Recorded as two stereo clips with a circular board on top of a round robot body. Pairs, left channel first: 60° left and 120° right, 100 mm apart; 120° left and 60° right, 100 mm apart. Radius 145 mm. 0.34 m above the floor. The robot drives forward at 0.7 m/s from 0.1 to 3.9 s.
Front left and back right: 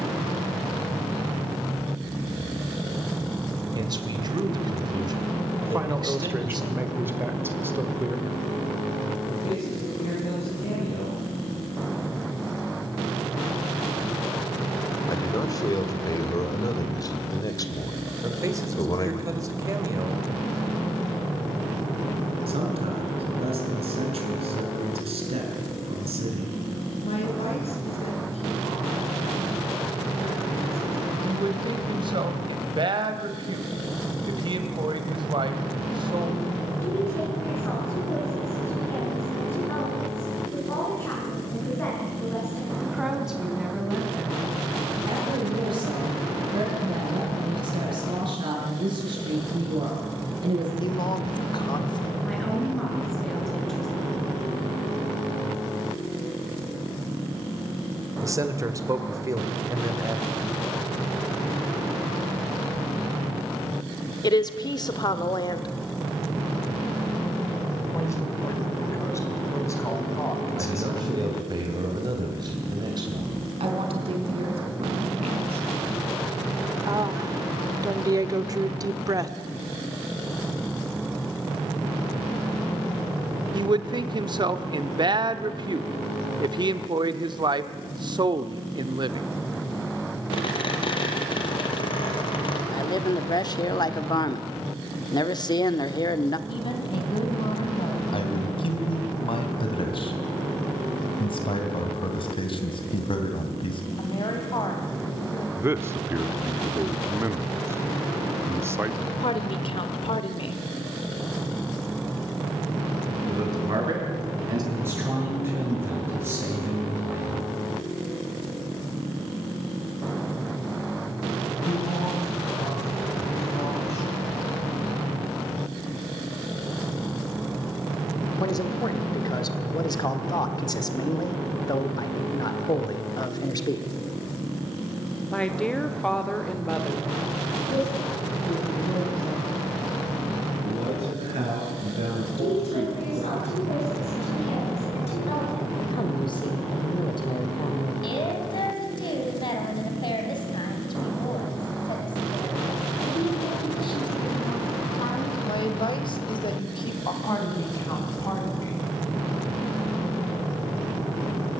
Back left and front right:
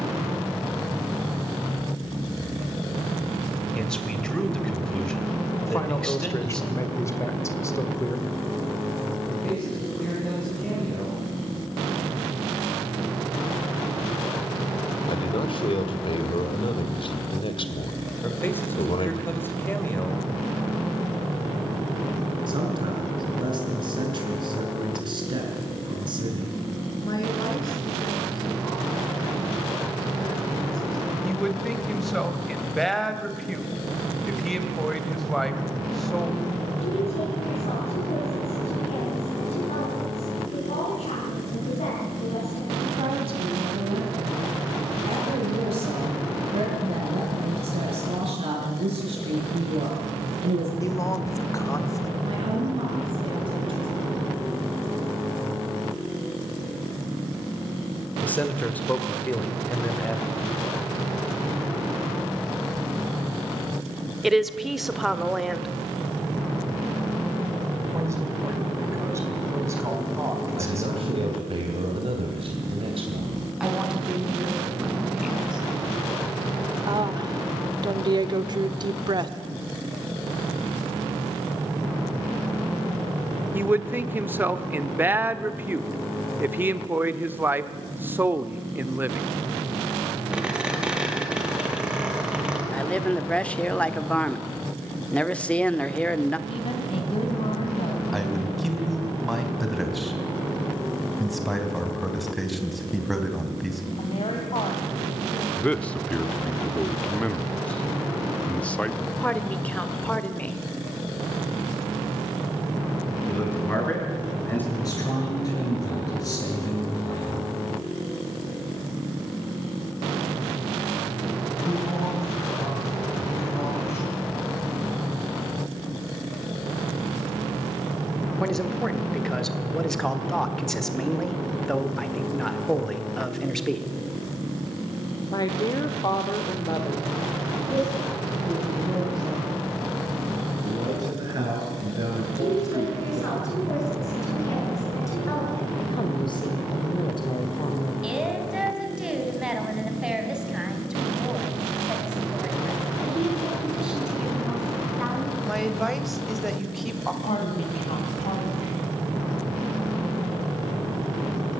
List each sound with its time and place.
3.8 s a man speaking: 160° right, 3 m
5.6 s a man speaking: 175° left, 1.8 m
9.3 s a man speaking: 45° left, 9 m
15.1 s a man speaking: 105° left, 2.5 m
18.2 s a man speaking: 175° right, 3 m
22.5 s a man speaking: 100° right, 5.5 m
27.0 s a woman speaking: 70° left, 5.5 m
31.2 s a man speaking: 155° right, 2.5 m
36.8 s a woman speaking: 125° left, 5.5 m
42.8 s a woman speaking: 35° right, 4 m
45.0 s a woman speaking: 80° right, 8.5 m
50.8 s a man speaking: 75° left, 2 m
52.2 s a woman speaking: 25° right, 8.5 m
58.2 s a man speaking: 170° right, 2.5 m
64.2 s a woman speaking: 30° left, 1.5 m
67.9 s a man speaking: straight ahead, 4 m
70.6 s a man speaking: 80° right, 3.5 m
73.6 s a woman speaking: 140° right, 4.5 m
76.8 s a woman speaking: 80° right, 1.4 m
83.5 s a man speaking: 125° right, 1.2 m
90.3 s a squeak: 20° left, 1.8 m
92.7 s a man speaking: 45° left, 1.1 m
96.5 s a woman speaking: 95° left, 3.5 m
98.1 s a man speaking: 30° left, 3 m
104.0 s a woman speaking: 100° left, 3 m
105.5 s a man speaking: 170° right, 1.0 m
109.2 s a woman speaking: 45° left, 1.8 m
113.3 s a man speaking: 170° right, 6.5 m
114.7 s a man speaking: 175° left, 8.5 m
121.6 s a man speaking: 55° left, 10 m
128.4 s a man speaking: 35° left, 1.9 m
135.3 s a woman speaking: 135° left, 1.7 m
137.7 s a woman speaking: 25° left, 8.5 m
140.6 s a man speaking: 110° right, 7.5 m
142.4 s a woman speaking: 60° left, 7.5 m
145.8 s a woman speaking: 90° left, 1.9 m
148.0 s a woman speaking: 20° left, 4 m
153.0 s a woman speaking: 20° left, 4.5 m
155.4 s a woman speaking: 30° left, 2 m
157.2 s a woman speaking: 115° left, 4.5 m